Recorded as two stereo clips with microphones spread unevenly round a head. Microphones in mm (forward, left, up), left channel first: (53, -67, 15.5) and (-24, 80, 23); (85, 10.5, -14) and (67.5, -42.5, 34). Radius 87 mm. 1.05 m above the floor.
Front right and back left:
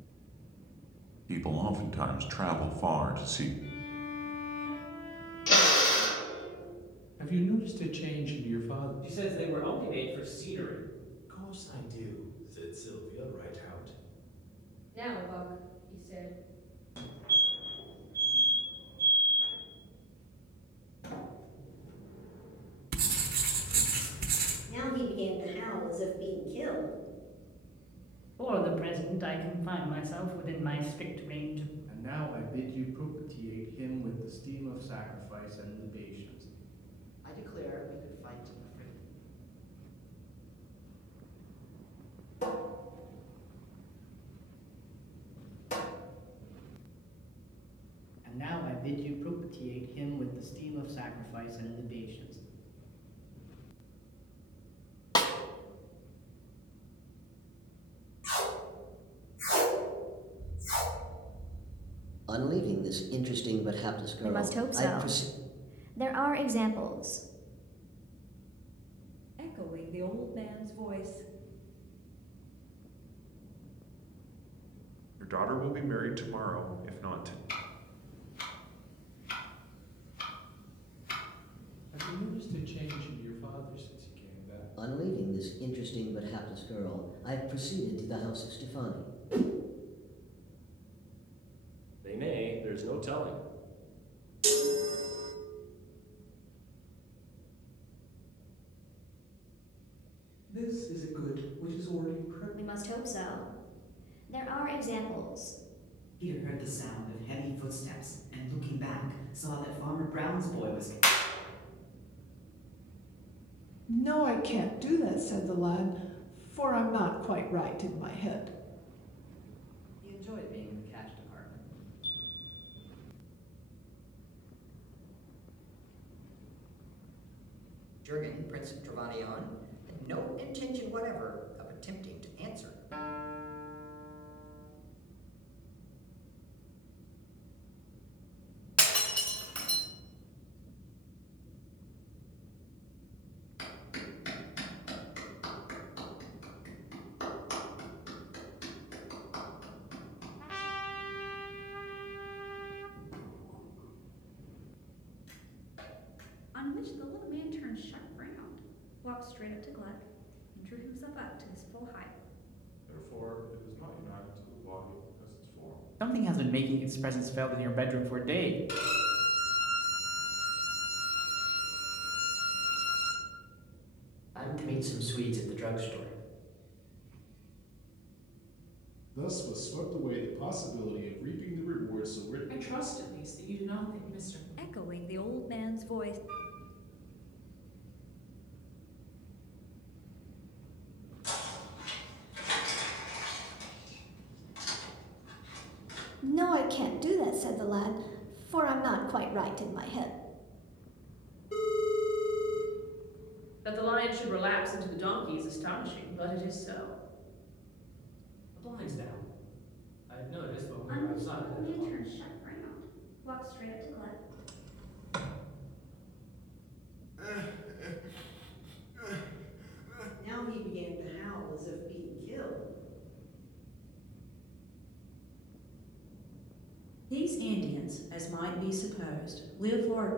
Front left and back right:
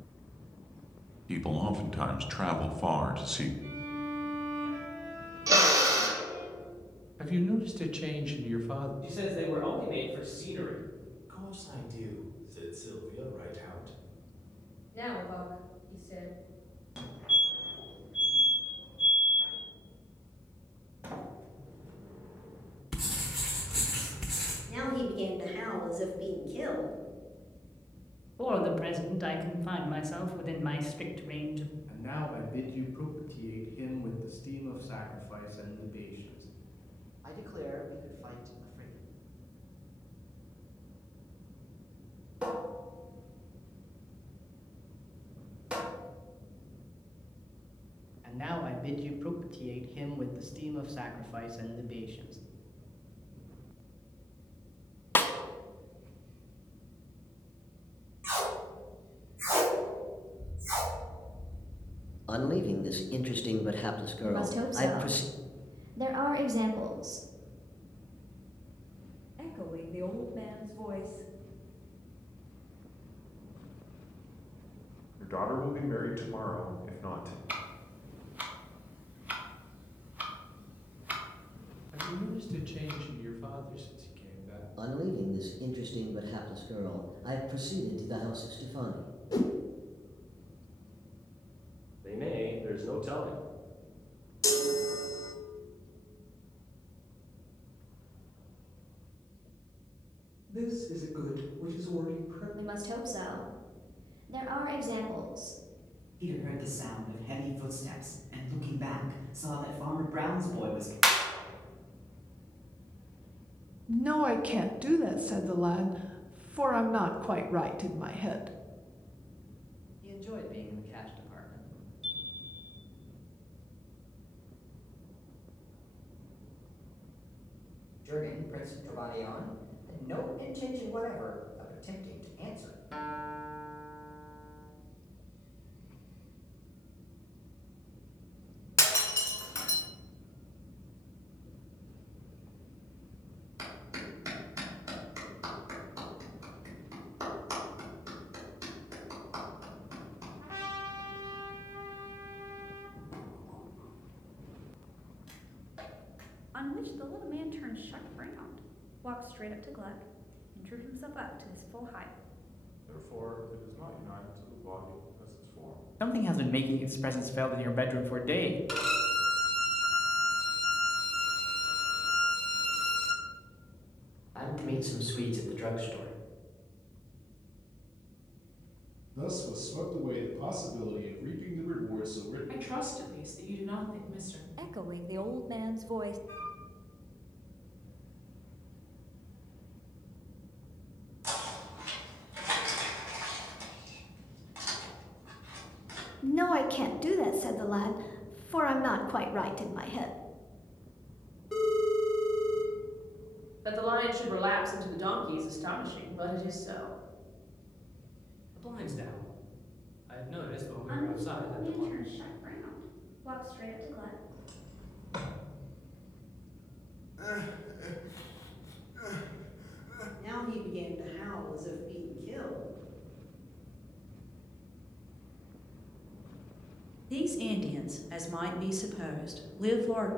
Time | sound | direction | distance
1.3 | a man speaking | 55° left | 0.7 m
3.6 | a violin | 75° right | 3 m
5.5 | a drill | 110° right | 1.1 m
7.2 | a man speaking | 20° right | 1.3 m
9.0 | a man speaking | 25° right | 1.8 m
11.3 | a man speaking | 65° right | 3 m
14.9 | a woman speaking | 35° left | 1.9 m
17.0 | a fire alarm | 5° left | 2 m
21.0 | a sliding door | 45° right | 1.6 m
22.9 | writing | 135° left | 0.9 m
24.7 | a woman speaking | 15° right | 2.5 m
28.4 | a woman speaking | 20° left | 1.3 m
31.9 | a man speaking | 45° left | 1.8 m
37.2 | a man speaking | 60° right | 1.7 m
42.4 | a cupboard door | 105° right | 1.0 m
48.2 | a man speaking | 20° right | 1.3 m
55.1 | a snare drum | 50° right | 0.5 m
58.2 | tape being pulled | 60° right | 2.5 m
60.4 | an explosion | 155° right | 0.6 m
62.3 | a man speaking | 55° left | 0.7 m
64.2 | a woman speaking | 170° right | 0.5 m
69.4 | a woman speaking | 135° left | 0.7 m
75.2 | a man speaking | 115° left | 0.8 m
77.5 | ticking | 35° right | 1.2 m
81.9 | a man speaking | 15° right | 1.8 m
84.8 | a man speaking | 90° right | 0.6 m
89.3 | a whoosh | 65° left | 0.7 m
92.0 | a man speaking | 140° left | 1.0 m
94.4 | a chime | 65° left | 0.8 m
100.5 | a woman speaking | 70° right | 1.7 m
102.6 | a woman speaking | 110° right | 0.8 m
106.2 | a man speaking | 65° right | 2.5 m
111.0 | a clap | 20° right | 1.4 m
113.9 | a woman speaking | 15° right | 0.7 m
120.0 | a man speaking | 15° left | 1.8 m
122.0 | a chime | 40° right | 2.5 m
128.1 | a man speaking | 135° left | 0.9 m
132.9 | a guitar | 15° left | 1.2 m
138.8 | breaking glass | 20° left | 2.5 m
143.6 | a clap | 75° right | 2.5 m
150.4 | a trumpet | 145° right | 0.6 m
152.9 | footsteps | 15° left | 1.9 m
156.5 | a woman speaking | 40° right | 1.1 m
162.9 | a man speaking | 50° right | 1.7 m
166.0 | a man speaking | 40° left | 0.8 m
168.7 | a violin | 40° right | 1.7 m
174.3 | a man speaking | 25° left | 2 m
179.2 | a man speaking | 110° right | 1.4 m
182.5 | a woman speaking | 40° right | 3 m
184.6 | a woman speaking | 75° right | 0.5 m
186.3 | a flute | 30° left | 1.8 m
191.2 | knocking | 55° right | 3 m
196.2 | a woman speaking | 60° left | 0.7 m
201.5 | a phone ringing | 15° right | 2 m
203.7 | a woman speaking | 80° right | 1.6 m
208.6 | a man speaking | straight ahead | 2 m
210.9 | a woman speaking | 40° right | 2 m
214.3 | a sliding door | 175° right | 0.7 m
217.2 | crying | 35° left | 1.2 m
220.2 | a woman speaking | 15° right | 2.5 m
227.1 | a woman speaking | straight ahead | 1.5 m